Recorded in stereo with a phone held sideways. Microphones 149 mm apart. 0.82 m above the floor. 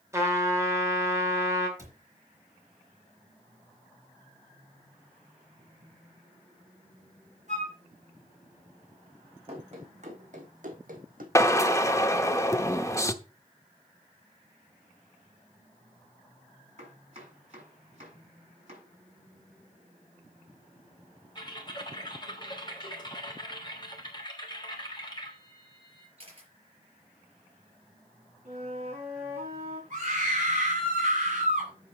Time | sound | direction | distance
0.1 | a trumpet | 20° right (ahead or behind) | 2.5 m
1.8 | a cupboard door | 20° right (ahead or behind) | 4 m
7.5 | a flute | 50° right (ahead or behind) | 3 m
9.5 | running footsteps | 40° right (ahead or behind) | 3.5 m
11.3 | a drill | 20° left (ahead or behind) | 0.7 m
16.8 | chopping | 50° right (ahead or behind) | 7 m
21.4 | typing on a keyboard | 30° left (ahead or behind) | 2.5 m
26.2 | a camera shutter | 40° right (ahead or behind) | 4.5 m
28.4 | a flute | 45° right (ahead or behind) | 5 m
29.9 | a scream | 55° right (ahead or behind) | 4 m